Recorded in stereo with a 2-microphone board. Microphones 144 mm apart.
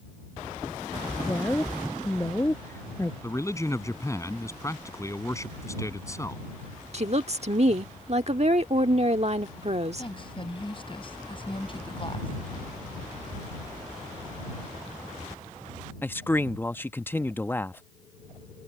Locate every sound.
1.3 s a woman speaking: 20° left (ahead or behind)
3.2 s a man speaking: 20° left (ahead or behind)
6.9 s a woman speaking: 50° right (ahead or behind)
10.0 s a woman speaking: 35° left (ahead or behind)
16.0 s a man speaking: 15° left (ahead or behind)